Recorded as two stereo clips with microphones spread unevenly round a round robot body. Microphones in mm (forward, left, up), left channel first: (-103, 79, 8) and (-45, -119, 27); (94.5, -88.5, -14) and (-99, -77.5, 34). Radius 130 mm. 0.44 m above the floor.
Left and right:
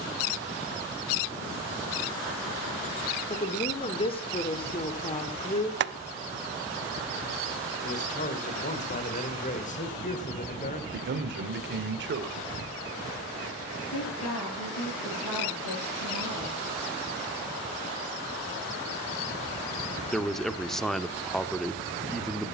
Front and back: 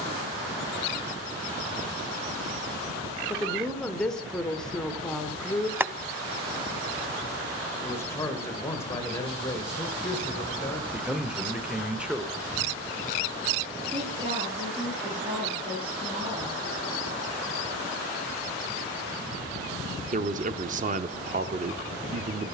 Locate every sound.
3.3 s a woman speaking: 65° left, 1.1 m
5.8 s boiling: 105° right, 0.7 m
7.8 s a man speaking: 60° left, 1.5 m
10.9 s a man speaking: 90° right, 1.4 m
13.9 s a woman speaking: 105° left, 8 m
20.1 s a man speaking: straight behind, 0.7 m